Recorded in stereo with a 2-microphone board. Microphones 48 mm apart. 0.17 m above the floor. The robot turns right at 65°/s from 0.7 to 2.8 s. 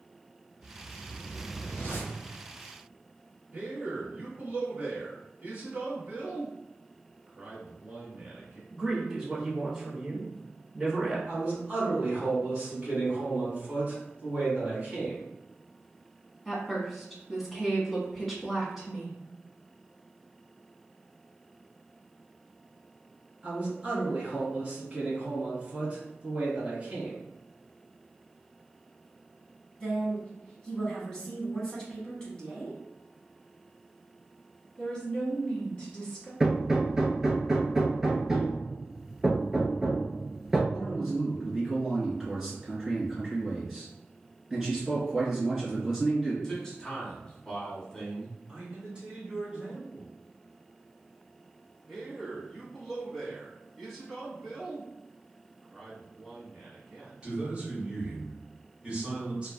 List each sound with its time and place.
0.6 s a whoosh: 10° right, 1.4 m; by 2.2 s 85° left, 1.4 m
3.5 s a man speaking: 30° right (ahead or behind), 1.3 m
8.7 s a man speaking: 10° right (ahead or behind), 1.0 m
11.3 s a man speaking: 25° right (ahead or behind), 1.5 m
16.4 s a woman speaking: 5° left (ahead or behind), 1.2 m
23.4 s a man speaking: 20° right (ahead or behind), 1.5 m
29.8 s a woman speaking: 15° left (ahead or behind), 1.0 m
34.8 s a woman speaking: 20° left (ahead or behind), 1.1 m
36.4 s hammering: 10° right (ahead or behind), 0.6 m
40.7 s a man speaking: 10° right (ahead or behind), 1.9 m
46.4 s a man speaking: 15° left (ahead or behind), 1.1 m
48.5 s a man speaking: 20° right (ahead or behind), 1.3 m
51.9 s a man speaking: 5° left (ahead or behind), 1.1 m
57.2 s a man speaking: 25° right (ahead or behind), 1.4 m